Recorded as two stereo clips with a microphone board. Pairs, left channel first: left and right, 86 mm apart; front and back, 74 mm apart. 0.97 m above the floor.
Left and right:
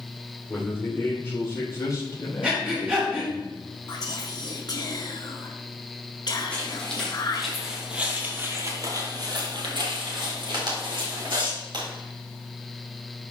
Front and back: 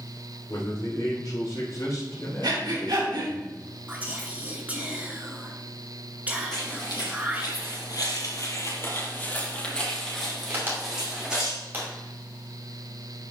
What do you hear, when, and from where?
0.5 s a man speaking: 25° left, 3 m; by 3.4 s 55° left, 4 m
2.4 s breathing: 165° right, 2.5 m
3.9 s whispering: 115° left, 1.5 m
6.5 s footsteps: 15° left, 3 m; by 11.5 s 100° right, 3.5 m
10.5 s a crack: 120° right, 3 m